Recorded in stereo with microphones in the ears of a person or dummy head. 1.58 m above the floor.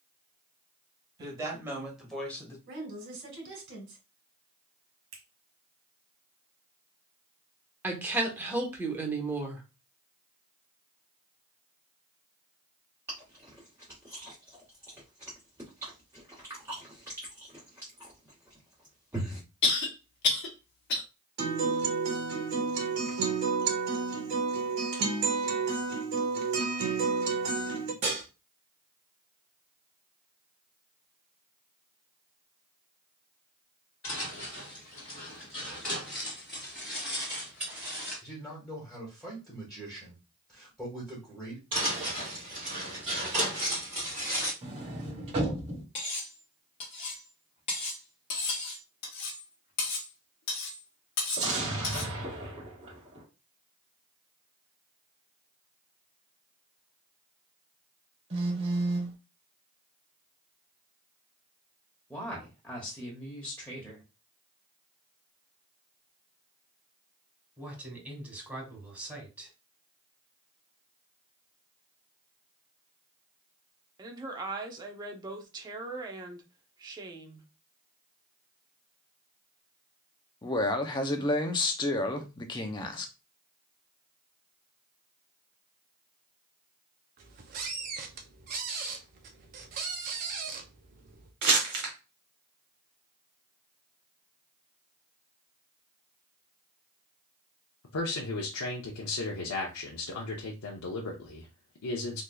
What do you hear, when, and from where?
1.2 s a woman speaking: 25° right (ahead or behind), 1.9 m; by 2.6 s 15° left (ahead or behind), 1.6 m
2.7 s a woman speaking: 65° right (ahead or behind), 2 m
5.1 s a finger snap: 65° right (ahead or behind), 1.3 m
7.8 s a woman speaking: 10° right (ahead or behind), 1.1 m
13.1 s chewing: 10° right (ahead or behind), 1.4 m
19.6 s a cough: 65° left (ahead or behind), 1.0 m
21.4 s a guitar: 60° right (ahead or behind), 1.8 m
28.0 s dishes clattering: 35° right (ahead or behind), 0.9 m
34.0 s footsteps: 20° left (ahead or behind), 1.7 m; by 38.2 s 10° right (ahead or behind), 2 m
38.2 s a man speaking: 5° left (ahead or behind), 1.5 m
41.7 s footsteps: 15° right (ahead or behind), 1.6 m; by 44.5 s 10° right (ahead or behind), 1.9 m
44.6 s a sliding door: 30° right (ahead or behind), 1.3 m
46.0 s cutlery clinking: 25° left (ahead or behind), 0.7 m
48.3 s cutlery clinking: 55° left (ahead or behind), 1.2 m
51.4 s an explosion: 35° right (ahead or behind), 1.7 m
58.3 s a phone buzzing: 30° right (ahead or behind), 1.0 m
62.1 s a woman speaking: 5° left (ahead or behind), 0.9 m
67.6 s a man speaking: 10° right (ahead or behind), 1.9 m
74.0 s a woman speaking: 20° right (ahead or behind), 0.8 m
80.4 s a man speaking: 25° left (ahead or behind), 0.6 m
87.2 s a squeak: 50° right (ahead or behind), 0.7 m
91.4 s crumpling: 60° right (ahead or behind), 1.2 m
97.8 s a man speaking: 85° left, 0.7 m